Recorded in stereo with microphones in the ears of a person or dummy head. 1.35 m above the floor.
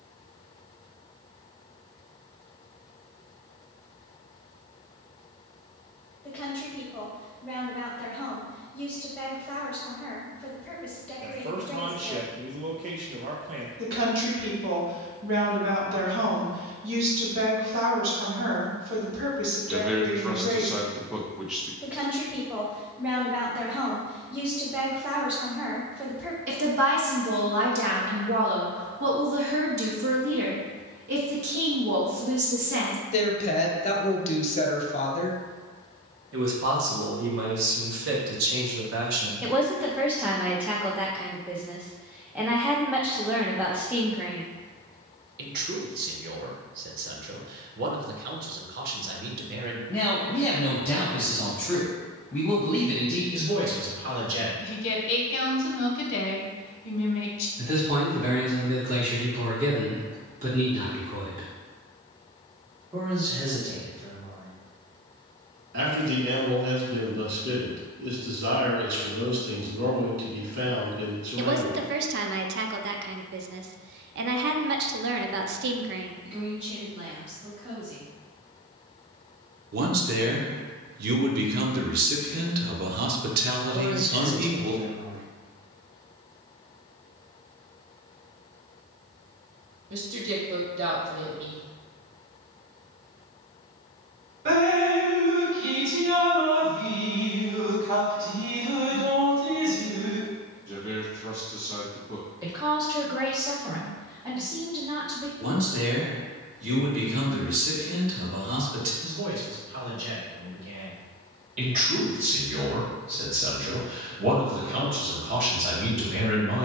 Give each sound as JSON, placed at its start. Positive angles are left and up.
{"t": 6.2, "sound": "a woman speaking", "side_deg": 10, "distance_m": 1.3}
{"t": 11.2, "sound": "a man speaking", "side_deg": -40, "distance_m": 0.6}
{"t": 13.8, "sound": "a woman speaking", "side_deg": -75, "distance_m": 1.8}
{"t": 19.7, "sound": "a man speaking", "side_deg": -5, "distance_m": 0.6}
{"t": 21.8, "sound": "a woman speaking", "side_deg": -5, "distance_m": 1.1}
{"t": 26.5, "sound": "a woman speaking", "side_deg": -55, "distance_m": 1.1}
{"t": 33.1, "sound": "a woman speaking", "side_deg": 40, "distance_m": 0.8}
{"t": 36.3, "sound": "a man speaking", "side_deg": -75, "distance_m": 0.9}
{"t": 39.4, "sound": "a woman speaking", "side_deg": -10, "distance_m": 0.6}
{"t": 45.4, "sound": "a man speaking", "side_deg": -60, "distance_m": 0.9}
{"t": 49.9, "sound": "a man speaking", "side_deg": 15, "distance_m": 1.3}
{"t": 53.3, "sound": "a man speaking", "side_deg": -75, "distance_m": 1.7}
{"t": 54.6, "sound": "a woman speaking", "side_deg": 60, "distance_m": 0.8}
{"t": 57.6, "sound": "a man speaking", "side_deg": -40, "distance_m": 1.5}
{"t": 62.9, "sound": "a man speaking", "side_deg": -10, "distance_m": 1.0}
{"t": 65.7, "sound": "a man speaking", "side_deg": -65, "distance_m": 1.9}
{"t": 71.4, "sound": "a woman speaking", "side_deg": -60, "distance_m": 0.5}
{"t": 76.2, "sound": "a woman speaking", "side_deg": -35, "distance_m": 1.4}
{"t": 79.7, "sound": "a man speaking", "side_deg": -55, "distance_m": 0.7}
{"t": 83.7, "sound": "a man speaking", "side_deg": -30, "distance_m": 0.9}
{"t": 89.9, "sound": "a woman speaking", "side_deg": -75, "distance_m": 1.6}
{"t": 94.5, "sound": "dripping", "side_deg": -50, "distance_m": 1.3}
{"t": 100.7, "sound": "a man speaking", "side_deg": -55, "distance_m": 1.8}
{"t": 102.4, "sound": "a woman speaking", "side_deg": -20, "distance_m": 0.9}
{"t": 105.4, "sound": "a man speaking", "side_deg": -80, "distance_m": 1.8}
{"t": 109.0, "sound": "a man speaking", "side_deg": -75, "distance_m": 1.9}
{"t": 111.6, "sound": "a man speaking", "side_deg": -40, "distance_m": 1.5}